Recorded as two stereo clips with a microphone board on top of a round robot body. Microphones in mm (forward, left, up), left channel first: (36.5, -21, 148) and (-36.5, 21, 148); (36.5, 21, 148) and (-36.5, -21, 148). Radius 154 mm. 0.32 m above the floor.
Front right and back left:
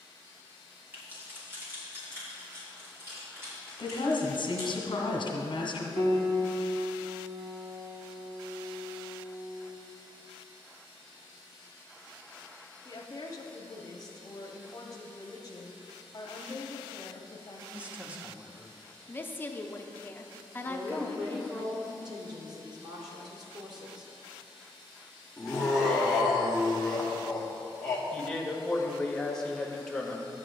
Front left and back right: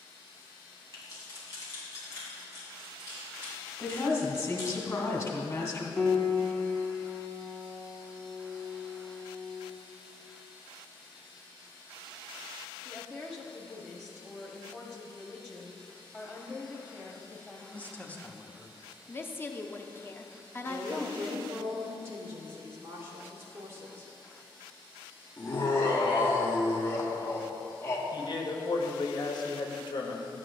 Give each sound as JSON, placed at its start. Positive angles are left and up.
{"t": 0.9, "sound": "keys jangling", "azimuth_deg": 80, "distance_m": 2.5}
{"t": 3.8, "sound": "a woman speaking", "azimuth_deg": -20, "distance_m": 1.7}
{"t": 6.0, "sound": "a piano", "azimuth_deg": 105, "distance_m": 1.4}
{"t": 12.8, "sound": "a woman speaking", "azimuth_deg": -45, "distance_m": 1.0}
{"t": 17.7, "sound": "a man speaking", "azimuth_deg": 85, "distance_m": 1.2}
{"t": 19.1, "sound": "a woman speaking", "azimuth_deg": 5, "distance_m": 0.9}
{"t": 20.6, "sound": "a woman speaking", "azimuth_deg": 155, "distance_m": 2.0}
{"t": 25.4, "sound": "laughter", "azimuth_deg": 55, "distance_m": 1.6}
{"t": 28.1, "sound": "a man speaking", "azimuth_deg": 50, "distance_m": 1.5}